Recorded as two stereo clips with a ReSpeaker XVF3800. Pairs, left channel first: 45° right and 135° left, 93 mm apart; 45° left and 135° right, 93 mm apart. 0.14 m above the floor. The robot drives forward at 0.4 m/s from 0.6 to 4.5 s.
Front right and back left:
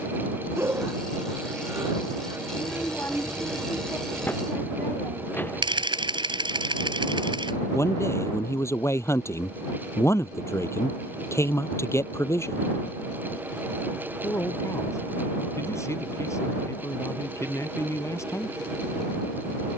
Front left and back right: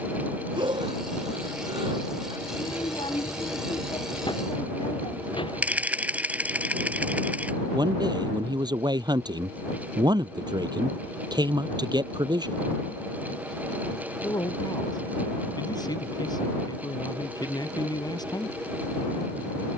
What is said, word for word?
One day, when he was away hunting, one of the Draken came up to get provision. Poor old pals. Did you see the piece of paper about him kidnapping you last time?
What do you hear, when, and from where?
0.6 s breathing: 160° right; by 2.4 s 165° right
2.5 s a child speaking: 20° left; by 5.9 s 25° left
5.6 s a camera shutter: 150° left
7.7 s a man speaking: 100° right
14.2 s a man speaking: 10° left